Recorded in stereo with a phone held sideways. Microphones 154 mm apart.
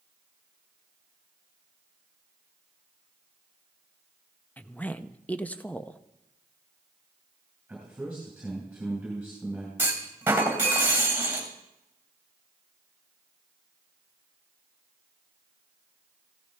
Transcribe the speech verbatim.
And when it is full, at first attempt to induce the map.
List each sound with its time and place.
4.6 s a woman speaking: 10° left (ahead or behind), 0.5 m
7.7 s a man speaking: 5° right (ahead or behind), 4.5 m
9.8 s a clunk: 15° right (ahead or behind), 2.5 m